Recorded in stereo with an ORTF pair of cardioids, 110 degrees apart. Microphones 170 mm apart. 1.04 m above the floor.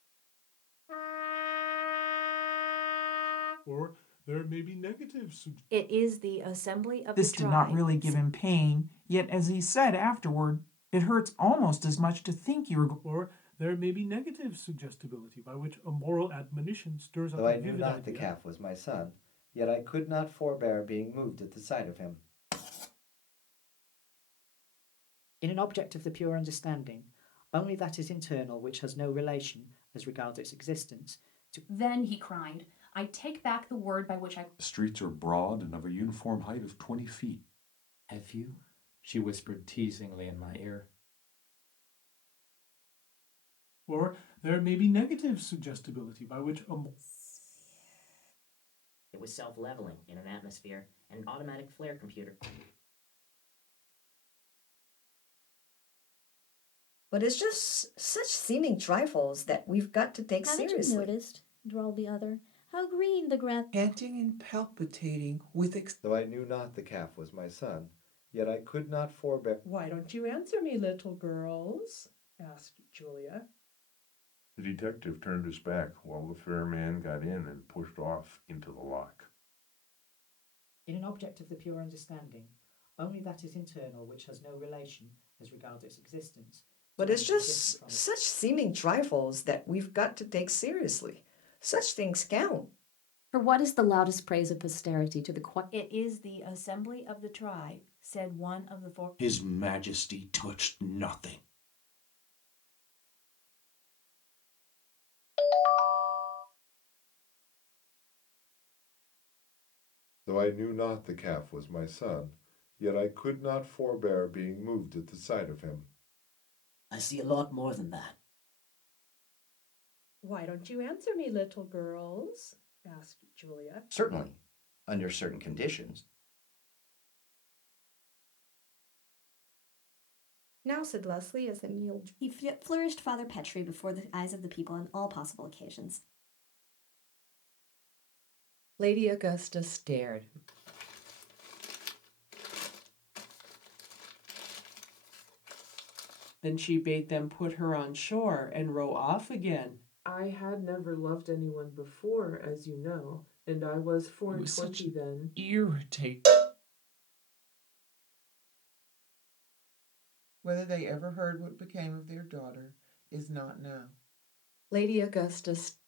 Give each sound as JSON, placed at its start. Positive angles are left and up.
{"t": 0.9, "sound": "a trumpet", "azimuth_deg": 55, "distance_m": 0.8}
{"t": 3.7, "sound": "a man speaking", "azimuth_deg": 50, "distance_m": 0.5}
{"t": 5.7, "sound": "a woman speaking", "azimuth_deg": -65, "distance_m": 0.6}
{"t": 7.2, "sound": "a woman speaking", "azimuth_deg": 15, "distance_m": 0.6}
{"t": 13.0, "sound": "a man speaking", "azimuth_deg": -15, "distance_m": 0.5}
{"t": 17.4, "sound": "a man speaking", "azimuth_deg": 50, "distance_m": 0.8}
{"t": 22.5, "sound": "writing", "azimuth_deg": 45, "distance_m": 0.8}
{"t": 25.4, "sound": "a man speaking", "azimuth_deg": 70, "distance_m": 0.6}
{"t": 31.7, "sound": "a woman speaking", "azimuth_deg": 60, "distance_m": 1.0}
{"t": 34.6, "sound": "a man speaking", "azimuth_deg": 25, "distance_m": 0.7}
{"t": 38.1, "sound": "a man speaking", "azimuth_deg": 55, "distance_m": 1.0}
{"t": 43.9, "sound": "a man speaking", "azimuth_deg": 60, "distance_m": 1.0}
{"t": 47.0, "sound": "whispering", "azimuth_deg": 45, "distance_m": 0.7}
{"t": 49.1, "sound": "a man speaking", "azimuth_deg": 60, "distance_m": 0.8}
{"t": 52.4, "sound": "a gunshot", "azimuth_deg": 50, "distance_m": 1.1}
{"t": 57.1, "sound": "a woman speaking", "azimuth_deg": 60, "distance_m": 0.9}
{"t": 60.5, "sound": "a woman speaking", "azimuth_deg": 35, "distance_m": 0.6}
{"t": 63.7, "sound": "a woman speaking", "azimuth_deg": -70, "distance_m": 0.7}
{"t": 66.0, "sound": "a man speaking", "azimuth_deg": 50, "distance_m": 0.6}
{"t": 69.7, "sound": "a woman speaking", "azimuth_deg": 60, "distance_m": 0.9}
{"t": 74.6, "sound": "a man speaking", "azimuth_deg": 45, "distance_m": 0.8}
{"t": 80.9, "sound": "a man speaking", "azimuth_deg": 55, "distance_m": 0.9}
{"t": 87.0, "sound": "a woman speaking", "azimuth_deg": 55, "distance_m": 0.7}
{"t": 93.3, "sound": "a woman speaking", "azimuth_deg": 65, "distance_m": 0.5}
{"t": 95.7, "sound": "a woman speaking", "azimuth_deg": 40, "distance_m": 0.7}
{"t": 99.2, "sound": "a man speaking", "azimuth_deg": 40, "distance_m": 0.8}
{"t": 105.4, "sound": "a ringtone", "azimuth_deg": 40, "distance_m": 0.7}
{"t": 110.3, "sound": "a man speaking", "azimuth_deg": 55, "distance_m": 0.7}
{"t": 116.9, "sound": "a man speaking", "azimuth_deg": 40, "distance_m": 0.8}
{"t": 120.2, "sound": "a woman speaking", "azimuth_deg": 65, "distance_m": 0.9}
{"t": 123.9, "sound": "a man speaking", "azimuth_deg": 50, "distance_m": 0.8}
{"t": 130.7, "sound": "a woman speaking", "azimuth_deg": -65, "distance_m": 0.6}
{"t": 132.2, "sound": "a woman speaking", "azimuth_deg": 40, "distance_m": 0.8}
{"t": 138.8, "sound": "a woman speaking", "azimuth_deg": -60, "distance_m": 0.6}
{"t": 140.5, "sound": "crumpling", "azimuth_deg": 65, "distance_m": 0.9}
{"t": 146.4, "sound": "a woman speaking", "azimuth_deg": 45, "distance_m": 0.8}
{"t": 150.1, "sound": "a woman speaking", "azimuth_deg": 60, "distance_m": 0.7}
{"t": 154.3, "sound": "a woman speaking", "azimuth_deg": -40, "distance_m": 0.5}
{"t": 156.2, "sound": "a cowbell", "azimuth_deg": -65, "distance_m": 0.6}
{"t": 160.4, "sound": "a woman speaking", "azimuth_deg": -55, "distance_m": 0.6}
{"t": 164.7, "sound": "a woman speaking", "azimuth_deg": 65, "distance_m": 0.9}